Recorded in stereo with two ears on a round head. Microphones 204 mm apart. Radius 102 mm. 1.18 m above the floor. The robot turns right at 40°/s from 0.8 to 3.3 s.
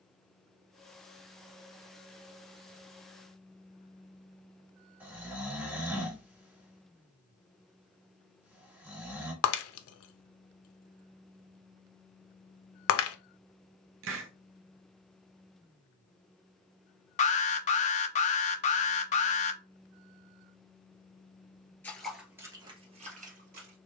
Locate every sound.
5.0 s snoring: 10° right (ahead or behind), 1.0 m
9.4 s breaking glass: 65° left (ahead or behind), 0.6 m
14.0 s a hiss: 60° right (ahead or behind), 0.7 m
17.2 s an alarm: 30° left (ahead or behind), 0.5 m
21.8 s footsteps: 10° left (ahead or behind), 1.3 m; by 23.8 s 45° right (ahead or behind), 1.8 m